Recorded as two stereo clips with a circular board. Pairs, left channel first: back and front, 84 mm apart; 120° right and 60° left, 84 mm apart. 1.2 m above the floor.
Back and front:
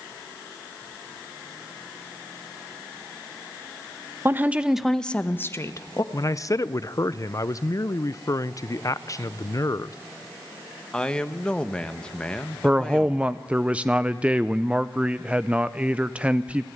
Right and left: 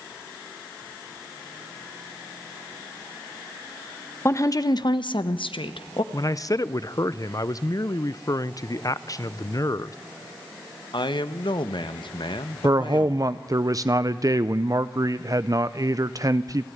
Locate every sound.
4.2 s a woman speaking: 65° right, 1.0 m; by 6.0 s 135° right, 1.3 m
6.1 s a man speaking: 145° right, 0.6 m
10.9 s a man speaking: 100° right, 1.2 m
12.6 s a man speaking: 70° left, 0.6 m